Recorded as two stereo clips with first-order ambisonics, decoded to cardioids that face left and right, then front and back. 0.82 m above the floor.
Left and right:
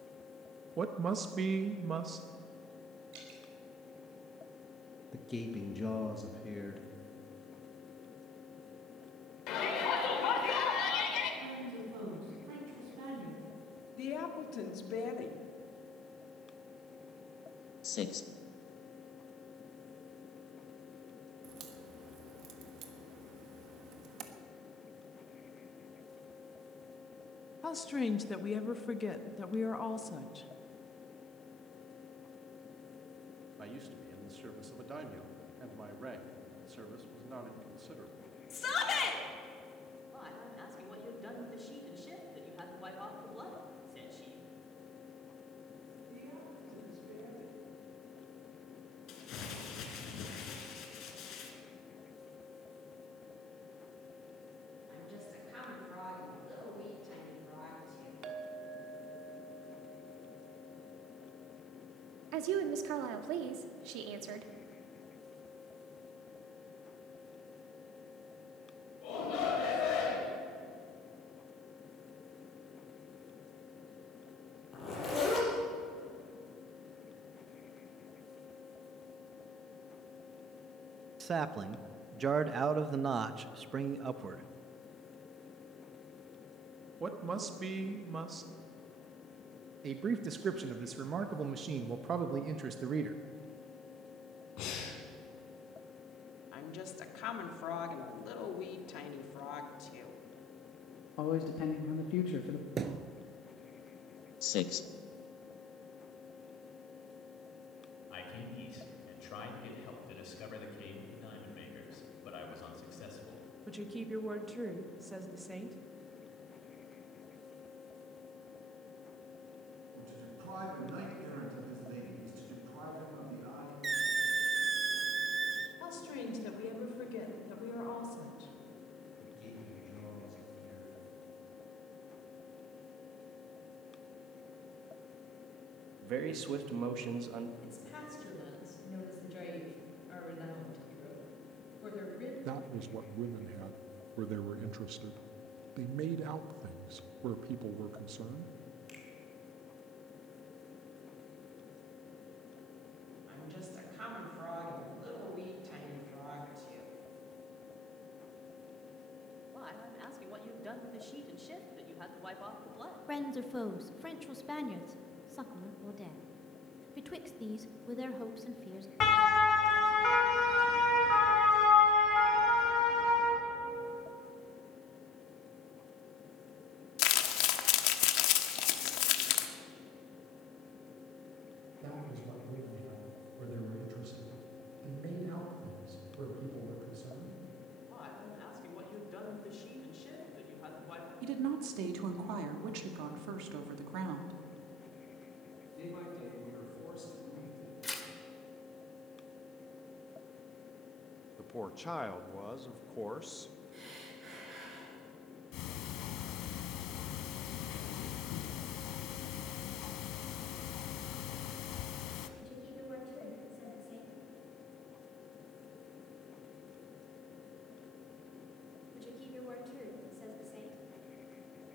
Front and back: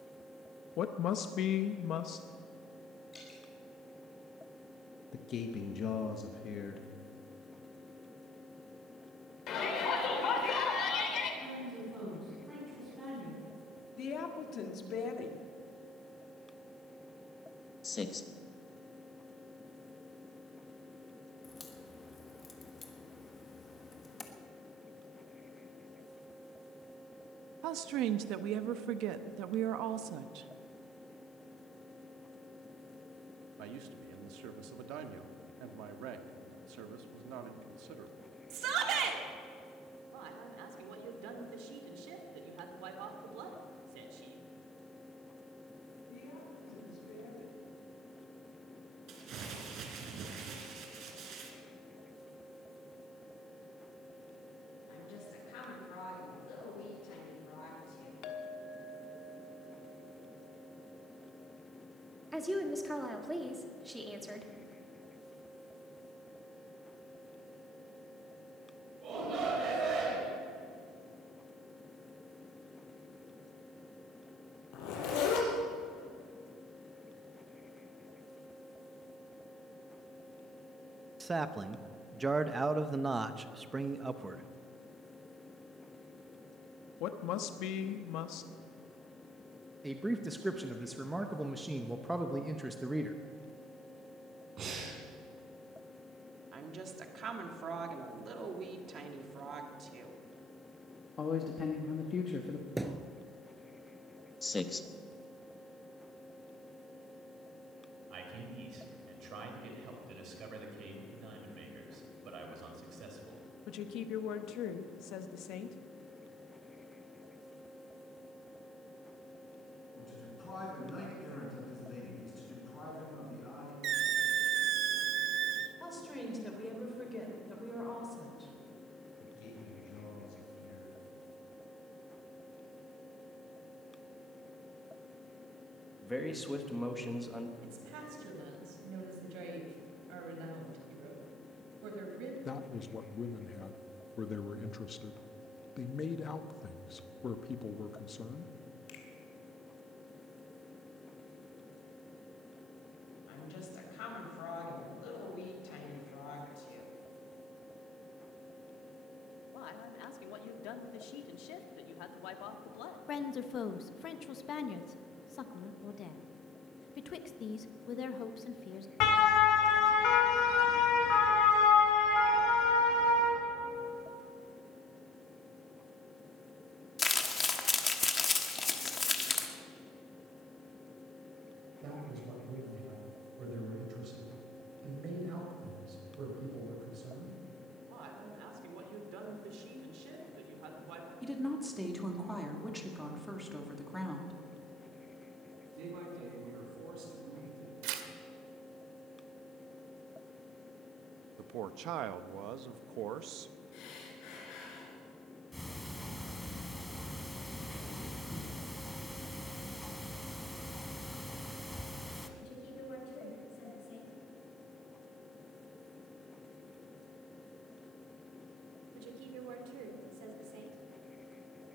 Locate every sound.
0.8 s a woman speaking: 35° right, 0.6 m
3.1 s dripping: 75° right, 4.5 m
5.1 s a man speaking: 15° left, 0.9 m
9.5 s a shout: 50° left, 3 m
11.4 s a woman speaking: 95° right, 6 m
14.0 s a woman speaking: 50° left, 1.9 m
17.8 s a man speaking: 65° left, 1.0 m
21.4 s a crack: 65° right, 1.4 m
27.6 s a woman speaking: 160° left, 0.8 m
33.6 s a man speaking: 160° right, 1.3 m
38.5 s a shout: 145° left, 2.5 m
40.1 s a man speaking: 175° left, 2 m
46.1 s a woman speaking: 30° right, 6 m
49.1 s crumpling: 135° left, 3.5 m
54.9 s a woman speaking: 10° right, 8 m
58.2 s a clink: 35° right, 1.3 m
62.3 s a woman speaking: 95° right, 1.6 m
69.0 s a shout: 125° left, 4.5 m
74.7 s a zipper: 15° left, 5 m
81.2 s a man speaking: 120° right, 0.6 m
87.0 s a woman speaking: 20° right, 0.9 m
89.8 s a man speaking: 100° right, 0.7 m
94.6 s breathing: 125° left, 3 m
96.5 s a woman speaking: 120° left, 1.6 m
101.2 s a man speaking: 65° left, 1.1 m
102.8 s a thud: 105° right, 0.8 m
104.4 s a man speaking: 75° left, 0.8 m
108.1 s a man speaking: 130° left, 3.5 m
113.7 s a woman speaking: 5° right, 1.2 m
119.9 s a man speaking: 75° right, 7.5 m
123.8 s a squeak: 155° right, 0.6 m
125.8 s a woman speaking: 85° left, 3.5 m
129.2 s a man speaking: 20° left, 7 m
136.0 s a man speaking: 85° right, 1.3 m
137.6 s a woman speaking: 155° left, 4.5 m
142.4 s a man speaking: 65° right, 0.9 m
148.9 s a finger snap: straight ahead, 3 m
153.3 s a woman speaking: 15° right, 5 m
159.5 s a man speaking: straight ahead, 1.5 m
163.1 s a woman speaking: 10° left, 0.9 m
169.0 s a siren: 30° left, 2 m; by 173.3 s 20° left, 6 m
177.0 s crumpling: 75° left, 1.3 m
181.8 s a man speaking: 125° right, 5 m
187.9 s a man speaking: 150° left, 3 m
191.2 s a woman speaking: 90° right, 1.8 m
195.8 s a man speaking: 150° left, 6 m
197.8 s tearing paper: 170° left, 1.5 m
201.4 s a man speaking: 175° left, 0.6 m
203.7 s breathing: 20° right, 5 m
205.5 s ticking: 90° left, 1.2 m
212.4 s a woman speaking: 25° left, 8.5 m
218.9 s a woman speaking: straight behind, 3 m